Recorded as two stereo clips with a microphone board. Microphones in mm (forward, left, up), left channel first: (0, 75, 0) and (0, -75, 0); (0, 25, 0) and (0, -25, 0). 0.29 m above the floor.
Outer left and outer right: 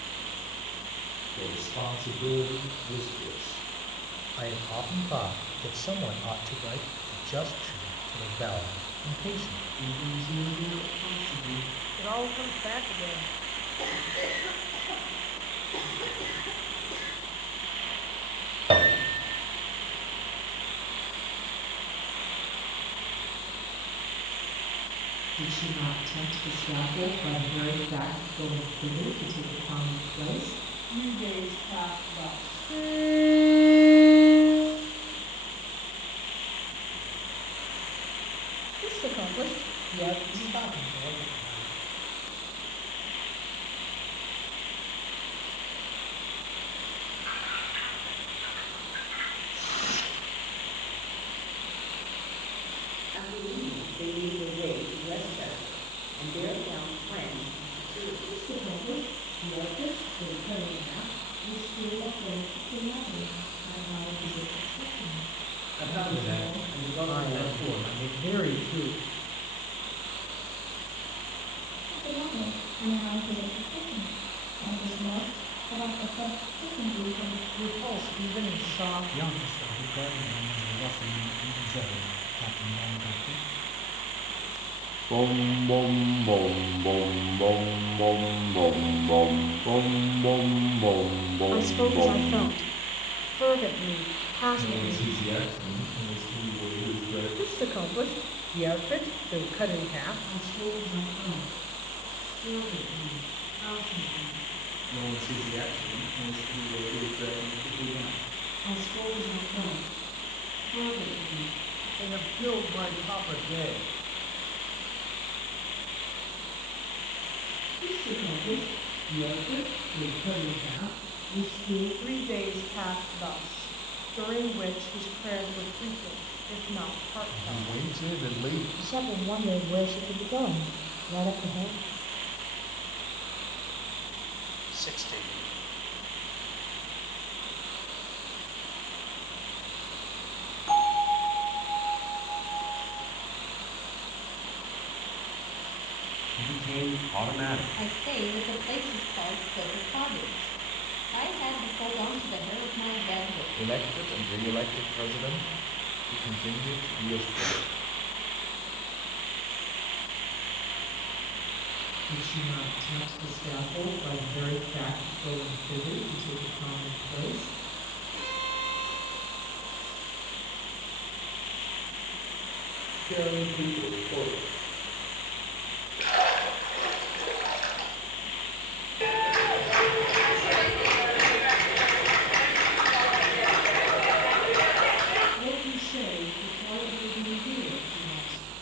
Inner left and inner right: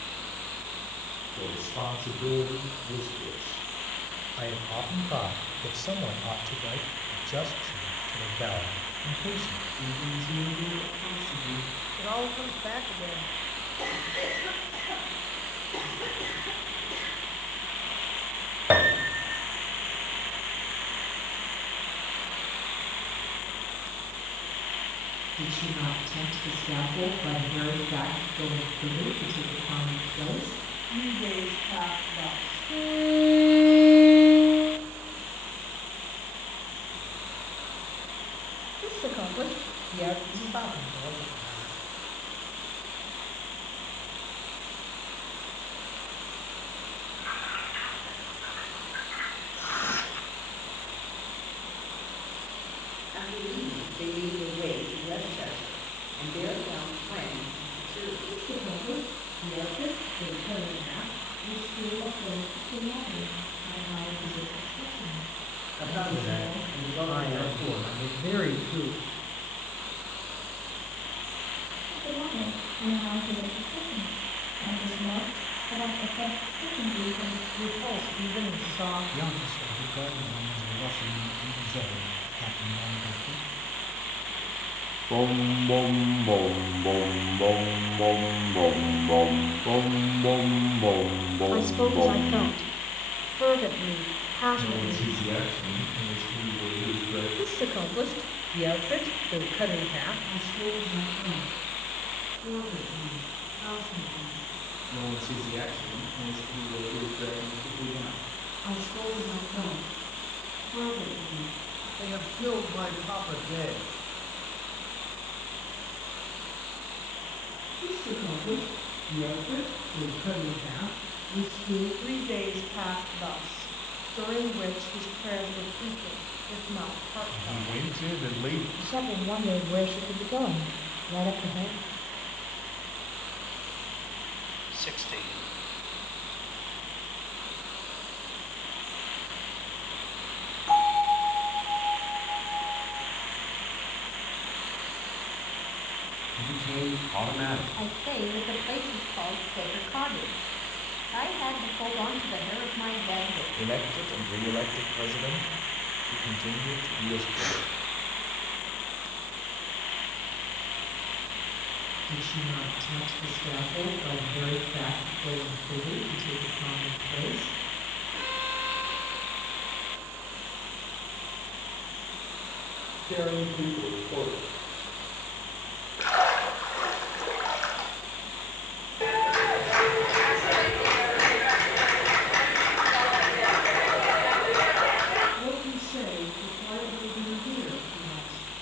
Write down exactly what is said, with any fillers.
The responsibility was his. I have often thought that someone ought to write a just tribute to LaBelle and Pacey. Even Theodore Ponsonby. It all comes back again. Did she not tempt the scaffold by the very fact of going thither to take a prominent place? Three days passed thus. Mister Copley? Yes, Missus Falcon. Oh, yeah. After leaving, they made their way to Westchester, and there found friends and security. Mister Copley, the Arctic, the Napoleon map, was still according to collaborating. I have a position accepting it. I found the map, and the government report. I mean, very true. Mister Copley, I have a position accepting it. And this marked about effect differently from the repulse even in soft. The officer who guarded them was a ruffian years old, Captain Baumgartner. Bum bum bum bum bum bum bum bum bum bum bum bum. I spoke as I felt, fervently, passionately. No easy action in this new world, is that? This is accomplished. The outfit, the cut in half. I spoke as I felt, fervently, passionately. No one's easy action in this new world is dragging quickly down. I spoke as I felt, fervently. I have killed my papa dead. This is accomplished. The outfit, though cut in half, was still. Three days passed thus, during which his prayers were frequent, if not heartfelt. He waited and labored. Shepard wondered where she could be going, right up ahead. Sixteen. He became automatic. I say that the place is called Clifford Cottage. I had to hold on to the hair of my head. Elected and re-elected president, he continued to be as crooked. Did she not tempt the scaffold by the very fact of going thither to take a prominent place? Carrying paper, quote. What you say requires a dinner here, he asked.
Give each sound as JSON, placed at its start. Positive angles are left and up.
{"t": 1.4, "sound": "a man speaking", "side_deg": 45, "distance_m": 3.5}
{"t": 4.4, "sound": "a man speaking", "side_deg": 5, "distance_m": 0.9}
{"t": 9.8, "sound": "a woman speaking", "side_deg": 5, "distance_m": 3.0}
{"t": 12.0, "sound": "a woman speaking", "side_deg": -10, "distance_m": 0.9}
{"t": 13.8, "sound": "a cough", "side_deg": 35, "distance_m": 6.5}
{"t": 18.7, "sound": "a piano", "side_deg": -40, "distance_m": 1.2}
{"t": 25.4, "sound": "a woman speaking", "side_deg": -25, "distance_m": 4.0}
{"t": 30.9, "sound": "a woman speaking", "side_deg": 30, "distance_m": 7.5}
{"t": 32.7, "sound": "a violin", "side_deg": 10, "distance_m": 1.6}
{"t": 38.8, "sound": "a woman speaking", "side_deg": -25, "distance_m": 1.1}
{"t": 40.3, "sound": "a man speaking", "side_deg": -45, "distance_m": 1.9}
{"t": 47.2, "sound": "keys jangling", "side_deg": 45, "distance_m": 5.5}
{"t": 49.5, "sound": "tearing paper", "side_deg": 50, "distance_m": 0.9}
{"t": 53.1, "sound": "a woman speaking", "side_deg": -15, "distance_m": 4.5}
{"t": 58.3, "sound": "a woman speaking", "side_deg": 50, "distance_m": 2.0}
{"t": 62.5, "sound": "a woman speaking", "side_deg": 30, "distance_m": 7.5}
{"t": 65.8, "sound": "a man speaking", "side_deg": -20, "distance_m": 4.5}
{"t": 67.1, "sound": "a man speaking", "side_deg": 30, "distance_m": 1.3}
{"t": 71.9, "sound": "a woman speaking", "side_deg": 60, "distance_m": 5.5}
{"t": 77.6, "sound": "a woman speaking", "side_deg": -25, "distance_m": 1.4}
{"t": 79.1, "sound": "a man speaking", "side_deg": 15, "distance_m": 1.3}
{"t": 85.1, "sound": "singing", "side_deg": -35, "distance_m": 0.6}
{"t": 91.5, "sound": "a woman speaking", "side_deg": 25, "distance_m": 0.9}
{"t": 94.6, "sound": "a man speaking", "side_deg": 35, "distance_m": 7.5}
{"t": 97.4, "sound": "a woman speaking", "side_deg": 10, "distance_m": 1.1}
{"t": 100.2, "sound": "a woman speaking", "side_deg": 10, "distance_m": 4.0}
{"t": 104.9, "sound": "a man speaking", "side_deg": 0, "distance_m": 5.0}
{"t": 108.6, "sound": "a woman speaking", "side_deg": 50, "distance_m": 2.5}
{"t": 112.0, "sound": "a man speaking", "side_deg": -15, "distance_m": 1.1}
{"t": 117.8, "sound": "a woman speaking", "side_deg": 60, "distance_m": 4.5}
{"t": 122.0, "sound": "a woman speaking", "side_deg": 5, "distance_m": 1.6}
{"t": 127.3, "sound": "a man speaking", "side_deg": 25, "distance_m": 1.2}
{"t": 128.8, "sound": "a woman speaking", "side_deg": -30, "distance_m": 1.0}
{"t": 134.7, "sound": "a man speaking", "side_deg": 25, "distance_m": 1.1}
{"t": 140.7, "sound": "a bell", "side_deg": 25, "distance_m": 4.5}
{"t": 146.4, "sound": "a man speaking", "side_deg": 0, "distance_m": 1.7}
{"t": 147.8, "sound": "a woman speaking", "side_deg": 55, "distance_m": 1.5}
{"t": 153.6, "sound": "a man speaking", "side_deg": 10, "distance_m": 1.0}
{"t": 157.4, "sound": "breathing", "side_deg": 5, "distance_m": 1.0}
{"t": 162.1, "sound": "a woman speaking", "side_deg": 15, "distance_m": 4.5}
{"t": 168.1, "sound": "a violin", "side_deg": -45, "distance_m": 2.0}
{"t": 173.1, "sound": "tearing paper", "side_deg": 75, "distance_m": 3.5}
{"t": 176.0, "sound": "a splash", "side_deg": 70, "distance_m": 1.4}
{"t": 179.0, "sound": "a clap", "side_deg": 80, "distance_m": 5.0}
{"t": 185.4, "sound": "a woman speaking", "side_deg": 60, "distance_m": 4.0}